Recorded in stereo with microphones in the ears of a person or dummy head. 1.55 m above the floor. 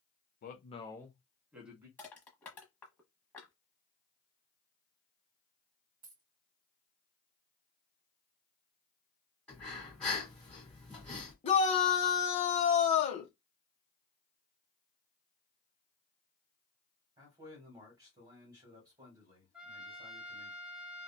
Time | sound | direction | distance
0.4 | a man speaking | 50° left (ahead or behind) | 0.6 m
2.0 | crushing | 15° left (ahead or behind) | 1.1 m
6.0 | a dropped coin | 25° right (ahead or behind) | 1.8 m
9.5 | breathing | 5° left (ahead or behind) | 1.6 m
11.4 | a shout | 35° left (ahead or behind) | 0.8 m
17.2 | a man speaking | 25° right (ahead or behind) | 1.4 m
19.5 | a trumpet | centre (ahead or behind) | 0.8 m